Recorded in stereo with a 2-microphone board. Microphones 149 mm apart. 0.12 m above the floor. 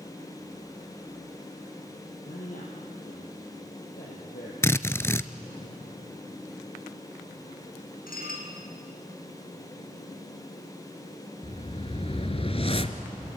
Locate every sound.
2.3 s a man speaking: 70° left (ahead or behind), 4 m
4.6 s a drill: 15° left (ahead or behind), 0.6 m
8.1 s dishes clattering: 80° left, 4.5 m
11.4 s a whoosh: 40° left (ahead or behind), 1.2 m